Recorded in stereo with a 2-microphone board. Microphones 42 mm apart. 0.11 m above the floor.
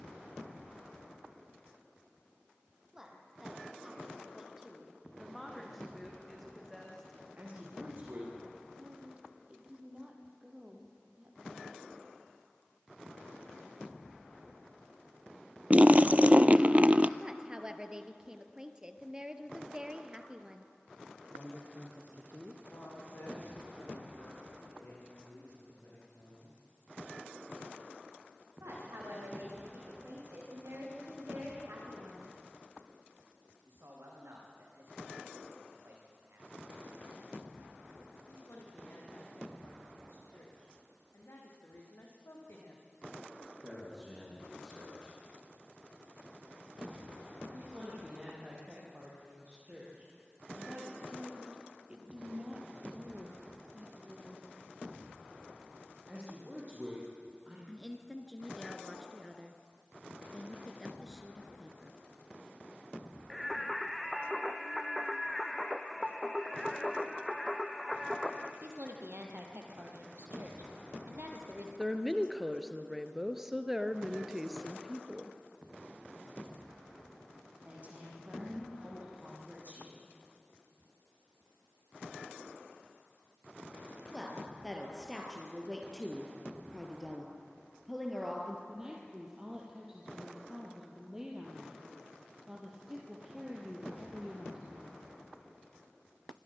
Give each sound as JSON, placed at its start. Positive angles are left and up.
{"t": 2.9, "sound": "a woman speaking", "side_deg": -15, "distance_m": 4.5}
{"t": 5.2, "sound": "a woman speaking", "side_deg": 5, "distance_m": 5.5}
{"t": 7.4, "sound": "a man speaking", "side_deg": -50, "distance_m": 6.5}
{"t": 8.8, "sound": "a woman speaking", "side_deg": -25, "distance_m": 4.0}
{"t": 15.7, "sound": "a splash", "side_deg": -35, "distance_m": 0.6}
{"t": 17.2, "sound": "a woman speaking", "side_deg": -20, "distance_m": 1.9}
{"t": 21.3, "sound": "a man speaking", "side_deg": -55, "distance_m": 3.0}
{"t": 22.6, "sound": "a man speaking", "side_deg": 60, "distance_m": 9.5}
{"t": 28.6, "sound": "a woman speaking", "side_deg": -75, "distance_m": 9.0}
{"t": 33.6, "sound": "a man speaking", "side_deg": -80, "distance_m": 9.5}
{"t": 38.3, "sound": "a woman speaking", "side_deg": 65, "distance_m": 6.5}
{"t": 43.6, "sound": "a man speaking", "side_deg": 10, "distance_m": 7.5}
{"t": 47.5, "sound": "a woman speaking", "side_deg": -40, "distance_m": 5.5}
{"t": 51.1, "sound": "a woman speaking", "side_deg": -30, "distance_m": 3.0}
{"t": 56.1, "sound": "a man speaking", "side_deg": -25, "distance_m": 5.0}
{"t": 57.7, "sound": "a woman speaking", "side_deg": 10, "distance_m": 1.2}
{"t": 63.3, "sound": "singing", "side_deg": 0, "distance_m": 1.3}
{"t": 68.6, "sound": "a woman speaking", "side_deg": -60, "distance_m": 3.5}
{"t": 71.8, "sound": "a woman speaking", "side_deg": -10, "distance_m": 1.4}
{"t": 77.6, "sound": "a woman speaking", "side_deg": -40, "distance_m": 6.0}
{"t": 84.1, "sound": "a woman speaking", "side_deg": -5, "distance_m": 2.5}
{"t": 88.7, "sound": "a woman speaking", "side_deg": -15, "distance_m": 3.0}